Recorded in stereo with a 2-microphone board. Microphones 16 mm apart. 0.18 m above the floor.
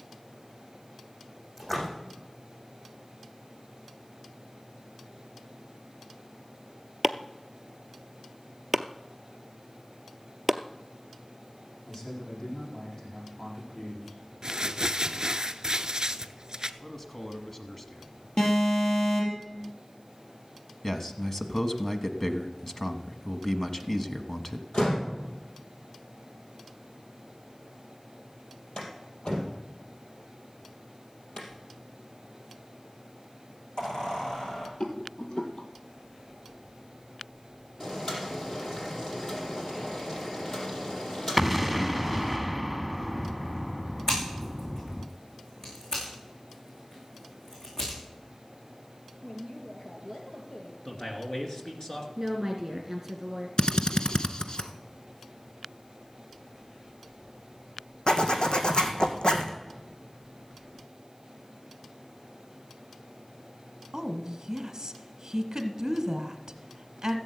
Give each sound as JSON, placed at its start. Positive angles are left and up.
{"t": 1.6, "sound": "a splash", "side_deg": 15, "distance_m": 8.0}
{"t": 7.0, "sound": "chopping", "side_deg": -20, "distance_m": 0.6}
{"t": 11.8, "sound": "a man speaking", "side_deg": 35, "distance_m": 8.0}
{"t": 14.4, "sound": "crumpling", "side_deg": -45, "distance_m": 0.7}
{"t": 16.8, "sound": "a man speaking", "side_deg": 20, "distance_m": 1.1}
{"t": 18.4, "sound": "an alarm", "side_deg": 40, "distance_m": 4.0}
{"t": 20.8, "sound": "a man speaking", "side_deg": 25, "distance_m": 1.1}
{"t": 24.7, "sound": "a door slam", "side_deg": 65, "distance_m": 4.0}
{"t": 31.5, "sound": "a squeak", "side_deg": 60, "distance_m": 6.5}
{"t": 34.8, "sound": "a rattle", "side_deg": 60, "distance_m": 1.7}
{"t": 37.8, "sound": "boiling", "side_deg": 40, "distance_m": 5.0}
{"t": 41.4, "sound": "an explosion", "side_deg": 5, "distance_m": 0.9}
{"t": 44.1, "sound": "scissors", "side_deg": 40, "distance_m": 7.0}
{"t": 49.2, "sound": "a woman speaking", "side_deg": 45, "distance_m": 3.5}
{"t": 50.9, "sound": "a man speaking", "side_deg": 40, "distance_m": 2.5}
{"t": 52.2, "sound": "a woman speaking", "side_deg": -25, "distance_m": 2.5}
{"t": 53.6, "sound": "a drill", "side_deg": 60, "distance_m": 0.8}
{"t": 58.1, "sound": "a zipper", "side_deg": 65, "distance_m": 1.7}
{"t": 63.9, "sound": "a woman speaking", "side_deg": -35, "distance_m": 1.2}